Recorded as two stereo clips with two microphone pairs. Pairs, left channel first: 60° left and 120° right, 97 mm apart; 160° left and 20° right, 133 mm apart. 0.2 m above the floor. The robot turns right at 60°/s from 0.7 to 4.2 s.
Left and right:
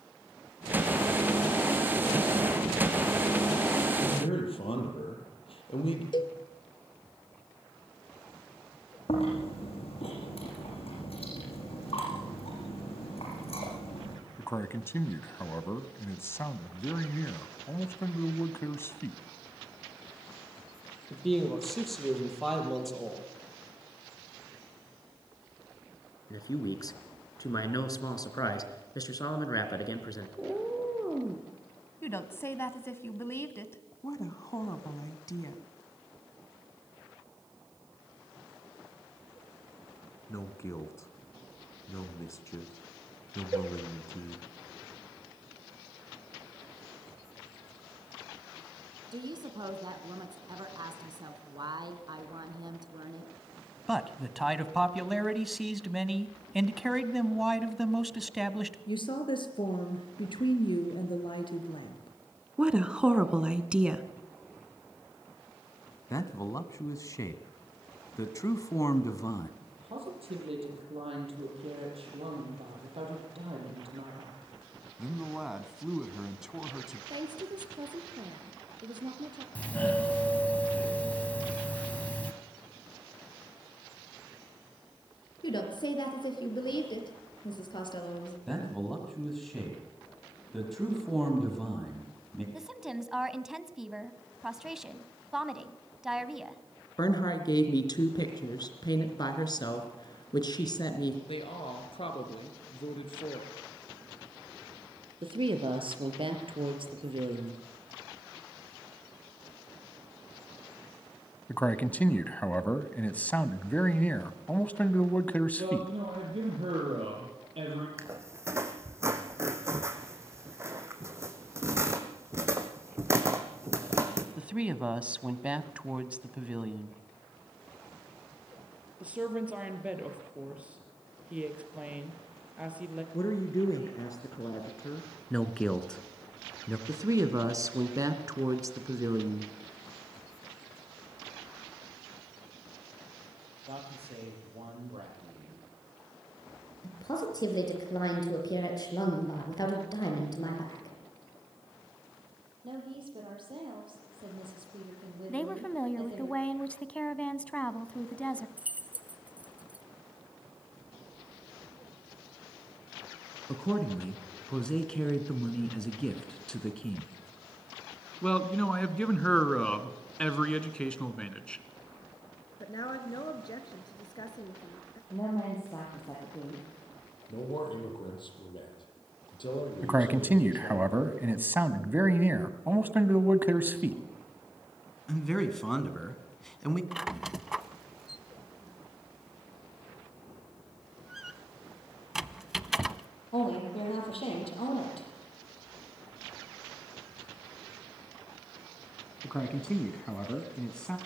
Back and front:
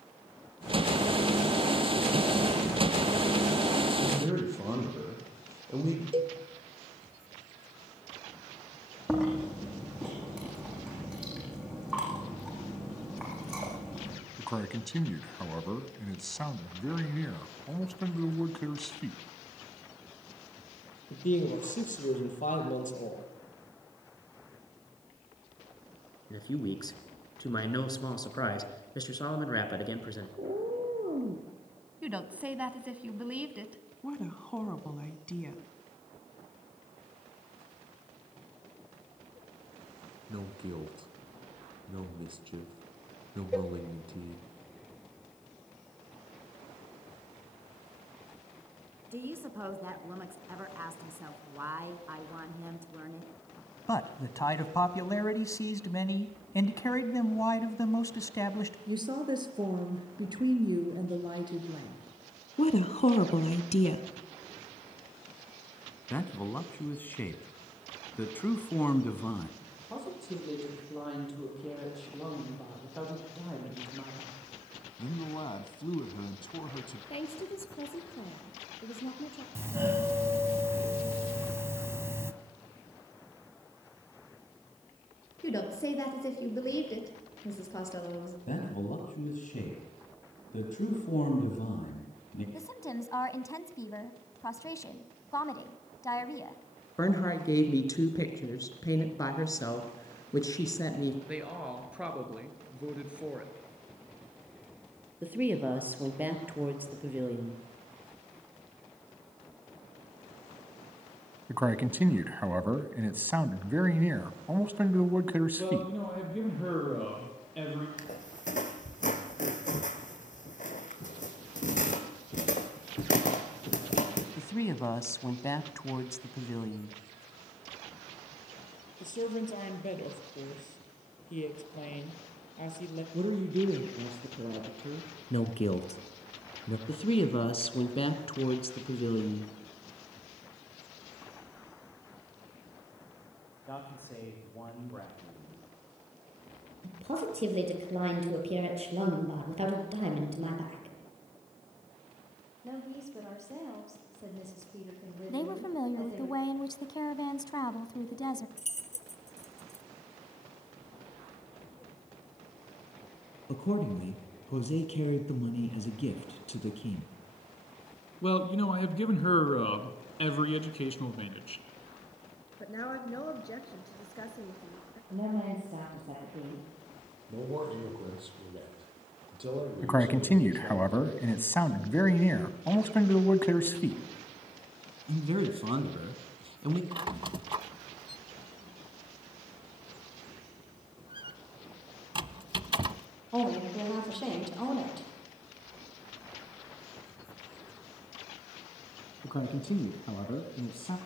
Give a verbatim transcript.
I'm very fond of her, and we... The cry continued, however, and it sounded very near, almost under the woodcutter's feet. Being about six years and five months old. In a few weeks, to my no small surprise, Mister Solomon Rappert again presented. Ooh. You don't say that as if you believed it. What a horrible idea. No guilt, no mischief, no malignity. Do you suppose that Lummox ever asked himself why I want him to learn it? But the tide of popularity seized many and carried them wide of the most established. You saw this form between you and the lighted lamp. What a horrible idea. That voluptuous shape, the true form divine. Positively declined to appear at Schlangenbad without a diamond in my eye. Then the lad flew at her and tore her to... Thanks to this pleasant plan, there was not much of... You don't say that as if you believed it, Missus Costello. That voluptuous shape, the true form divine. The symptoms are intense fever, prostration, vomiting, diarrhea. Bernhardt gave me two pictures, painted by herself, which she sent me. They all, probably, voted for it. The three of us went back towards the pavilion. The cry continued, however, and it sounded very near, almost under the woodcutter's feet. Well, you know, I've given her uh, every... The three of us went back towards the pavilion. The servants are in bed, of course, he explained, as he left... What are you doing? Asked the coadjutor. No guilt. No. The three of us went back towards the pavilion. God can save one breath. I positively declined to appear at Schlangenbad without a diamond to my back. No geese but ourselves, said Missus Peterkin. They were familiar with the way in which the caravans travel through the desert. Accordingly, Jose carried the money as a gift to the king. Well, you know, I have given her uh, every educational advantage. But now I've no objection to discussing with you. And then my stock is like a queen. No more immigrants were met. Until the cry continued, however, and it sounded very near, almost under the woodcutter's feet. I'm very fond of her, and we... Only if you're half ashamed to own it. The cry continued, however, and it sounded...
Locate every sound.
4.0 s a man speaking: 35° left, 6 m; by 6.0 s 45° left, 6 m
6.1 s a cowbell: 25° left, 1.8 m
9.1 s chewing: 65° left, 10 m
14.4 s a man speaking: 75° left, 1.1 m
21.1 s a man speaking: 145° left, 6 m
26.3 s a man speaking: 105° left, 3 m
30.4 s a cat meowing: 35° right, 3 m
32.0 s a woman speaking: 45° left, 1.6 m
34.0 s a woman speaking: 85° left, 1.7 m
40.3 s a man speaking: 10° left, 2 m
43.5 s a cowbell: 115° right, 0.9 m
49.1 s a woman speaking: 90° right, 2.5 m
53.9 s a man speaking: 150° left, 1.4 m
58.9 s a woman speaking: 35° left, 3.5 m
62.6 s a woman speaking: 160° left, 1.7 m
66.1 s a man speaking: 95° left, 1.3 m
69.6 s a woman speaking: 110° right, 7 m
75.0 s a man speaking: 155° left, 1.3 m
77.1 s a woman speaking: 160° right, 3 m
79.5 s a doorbell: 15° left, 1.6 m
85.4 s a woman speaking: 95° left, 4.5 m
88.5 s a man speaking: 150° left, 7 m
92.5 s a woman speaking: 160° left, 1.4 m
97.0 s a woman speaking: 100° left, 3 m
101.3 s a man speaking: 60° left, 3 m
105.2 s a woman speaking: 100° right, 4 m
111.5 s a man speaking: 30° left, 1.0 m
115.6 s a man speaking: 115° right, 5.5 m
118.0 s a squeak: 175° left, 2 m
124.4 s a woman speaking: straight behind, 1.1 m
129.0 s a woman speaking: 165° left, 3.5 m
133.1 s a woman speaking: 15° left, 2.5 m
135.3 s a man speaking: 140° left, 1.8 m
136.9 s a woman speaking: 170° right, 2.5 m
143.7 s a man speaking: 125° right, 7 m
146.8 s a woman speaking: 15° left, 5 m
152.6 s a woman speaking: 90° right, 8 m
155.3 s a woman speaking: 125° left, 1.2 m
158.6 s keys jangling: 165° left, 1.4 m
163.5 s a man speaking: 140° left, 1.9 m
168.2 s a man speaking: 135° left, 1.9 m
172.6 s a woman speaking: 100° left, 2.5 m
175.1 s a woman speaking: straight ahead, 6 m
177.3 s a man speaking: 25° left, 7 m
179.8 s a man speaking: 160° right, 1.4 m
185.1 s a man speaking: 25° right, 2 m
186.9 s a squeak: 35° right, 0.6 m
193.3 s a woman speaking: 70° left, 6.5 m
199.2 s a man speaking: 135° left, 1.6 m